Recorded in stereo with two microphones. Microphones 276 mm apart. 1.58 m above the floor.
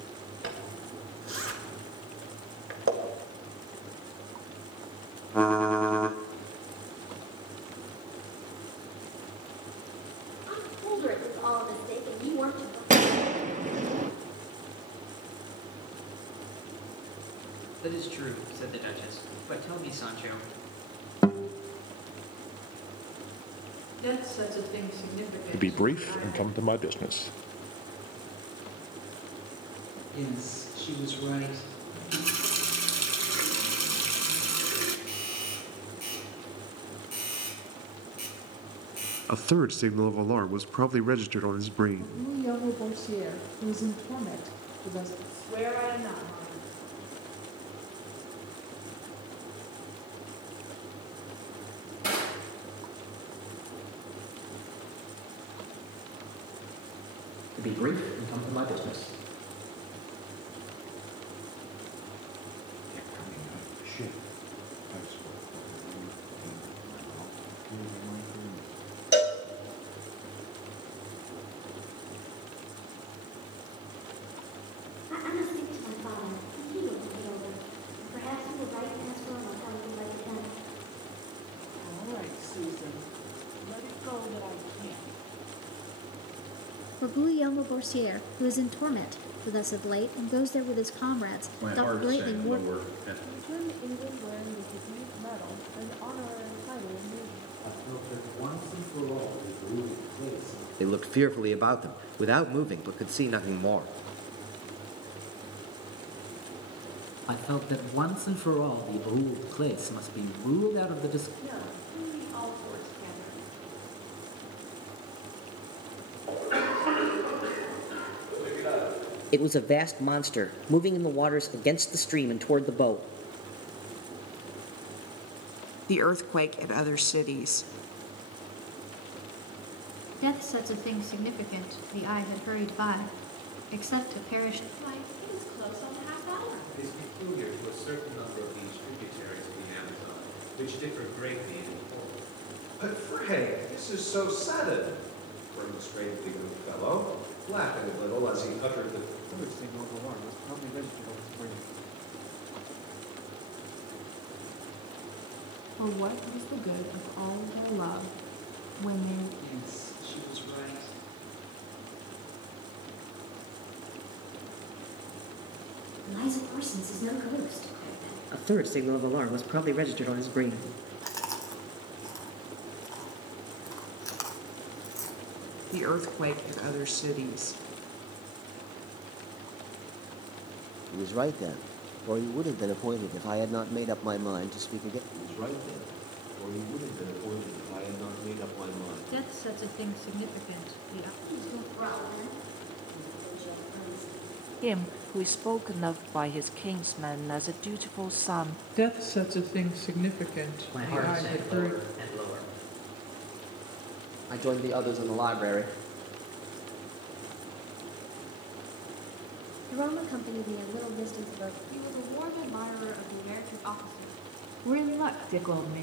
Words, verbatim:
That is true, said the Duchess. But tell me, Sancho. Yet such a thing significant. Be brief and come to my business. Yes, she was right. A third signal of alarm was probably registered on his brain. The young Boursier, who is in torment, who does swear I am not harmed. To be brief and come to my business. They're coming out of the ship. That's what. I must speak to my father. He will take it over. Perhaps he will write and ask for him how he would like it done. All right, Susan. Let it go that I can. For Guglielmo Boursier, who is in torment for thus of late, and goes there with his comrades, doth greatly more. He returned to England wearing the disease medal and honorary title in Navy. I felt that once and for all his ruling place. They looked fearfully about them, without moving, but could see nothing more. I felt that once and for all the old place must be ruled out of the dis- No, we all four together. It was a vast monster, moving in the waters against the stream and toward the boat. The earthquake at other cities. Death such a thing significant, the eye had hurried by, except to perish. Why, it was close on a half hour. It is peculiar to a certain number of these tributaries of the Amazon, which differ greatly in importance. But Frank, this is so sudden, remonstrated the good fellow, laughing a little as he uttered the third signal of alarm was probably registered on his brain. For what is the good of all their love when they... Yes, she was right. Eliza Parsons is no ghost. A third signal of alarm was probably registered on his brain. The earthquake at other cities. He was right then, or he would have been appointed if I had not made up my mind to speak again. He was right then, or he would have been appointed if I had not made up my mind. Death such a thing significant, yeah. Him who is spoken of by his kinsman as a dutiful son. Death such a thing significant. My heart sank lower and lower. I joined the others in the library. Jerome accompanied me a little distance further. He was a warm admirer of the American officer. We're in luck, Dick, old man.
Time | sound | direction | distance
0.4 | a zipper | 50° right (ahead or behind) | 2 m
5.3 | typing on a keyboard | 5° left (ahead or behind) | 1.1 m
10.5 | a woman speaking | 40° left (ahead or behind) | 7 m
12.9 | a gunshot | 25° right (ahead or behind) | 1.1 m
17.8 | a man speaking | 60° left (ahead or behind) | 3 m
21.2 | a guitar | 15° left (ahead or behind) | 0.7 m
24.0 | a woman speaking | 70° left (ahead or behind) | 5 m
25.5 | a man speaking | 30° left (ahead or behind) | 0.6 m
30.1 | a woman speaking | 65° left (ahead or behind) | 5.5 m
31.9 | a running tap | 65° right (ahead or behind) | 1.3 m
35.1 | a doorbell | 35° left (ahead or behind) | 4 m
39.3 | a man speaking | 70° right (ahead or behind) | 0.5 m
42.0 | a woman speaking | 10° left (ahead or behind) | 2.5 m
45.2 | a woman speaking | 10° right (ahead or behind) | 8.5 m
52.0 | crushing | 30° left (ahead or behind) | 9 m
57.6 | a man speaking | 35° right (ahead or behind) | 3.5 m
62.9 | a man speaking | 10° left (ahead or behind) | 1.6 m
69.1 | a cowbell | 40° left (ahead or behind) | 1.5 m
75.1 | a woman speaking | centre (ahead or behind) | 5 m
81.8 | a woman speaking | 10° left (ahead or behind) | 3.5 m
87.0 | a woman speaking | 50° left (ahead or behind) | 0.5 m
91.6 | a man speaking | 50° right (ahead or behind) | 2.5 m
93.2 | a woman speaking | 10° right (ahead or behind) | 1.4 m
97.6 | a man speaking | 30° left (ahead or behind) | 4 m
100.8 | a man speaking | 55° right (ahead or behind) | 0.7 m
107.3 | a man speaking | 70° left (ahead or behind) | 1.2 m
111.4 | a woman speaking | 15° right (ahead or behind) | 7 m
116.3 | a cough | 20° right (ahead or behind) | 9 m
119.3 | a man speaking | 35° left (ahead or behind) | 0.6 m
125.9 | a woman speaking | 75° left (ahead or behind) | 0.6 m
130.2 | a woman speaking | 70° left (ahead or behind) | 1.4 m
134.8 | a woman speaking | 50° left (ahead or behind) | 4 m
136.7 | a man speaking | 55° left (ahead or behind) | 5 m
142.8 | a man speaking | 25° left (ahead or behind) | 6.5 m
149.1 | a man speaking | 15° left (ahead or behind) | 3.5 m
155.8 | a woman speaking | 75° left (ahead or behind) | 1.5 m
159.4 | a woman speaking | 85° left | 5.5 m
166.1 | a woman speaking | 50° left (ahead or behind) | 7.5 m
168.3 | a man speaking | 40° right (ahead or behind) | 1.5 m
171.0 | chewing | 10° left (ahead or behind) | 1.2 m
175.7 | a woman speaking | 65° right (ahead or behind) | 0.9 m
180.9 | a man speaking | 15° right (ahead or behind) | 0.5 m
185.1 | a man speaking | centre (ahead or behind) | 3 m
189.1 | a woman speaking | 60° left (ahead or behind) | 1.3 m
191.2 | a woman speaking | 85° left | 7 m
194.6 | a woman speaking | 5° right (ahead or behind) | 0.6 m
198.8 | a woman speaking | 35° left (ahead or behind) | 1.6 m
200.7 | a man speaking | 5° right (ahead or behind) | 6.5 m
204.3 | a man speaking | 10° right (ahead or behind) | 1.4 m
209.7 | a woman speaking | 15° right (ahead or behind) | 2 m
211.7 | a woman speaking | 80° left | 2.0 m
214.7 | a woman speaking | 85° right | 0.9 m